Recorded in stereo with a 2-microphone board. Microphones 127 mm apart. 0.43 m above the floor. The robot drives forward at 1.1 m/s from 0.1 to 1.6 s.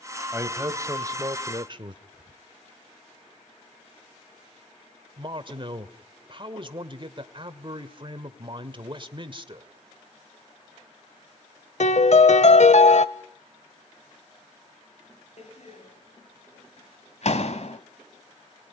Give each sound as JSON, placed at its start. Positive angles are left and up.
{"t": 0.3, "sound": "a man speaking", "side_deg": -20, "distance_m": 2.0}
{"t": 2.1, "sound": "whispering", "side_deg": -20, "distance_m": 2.0}
{"t": 5.2, "sound": "a man speaking", "side_deg": -40, "distance_m": 1.8}
{"t": 11.8, "sound": "a piano", "side_deg": 60, "distance_m": 1.0}
{"t": 15.4, "sound": "a door slam", "side_deg": 60, "distance_m": 1.8}